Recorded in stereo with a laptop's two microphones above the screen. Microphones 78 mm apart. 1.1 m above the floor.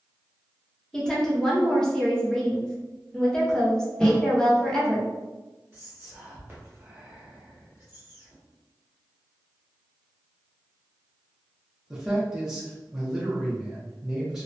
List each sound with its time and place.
0.9 s a woman speaking: 10° left (ahead or behind), 0.6 m
4.0 s a snare drum: 15° left (ahead or behind), 0.8 m
5.7 s whispering: 30° right (ahead or behind), 1.0 m
11.9 s a man speaking: 5° right (ahead or behind), 0.6 m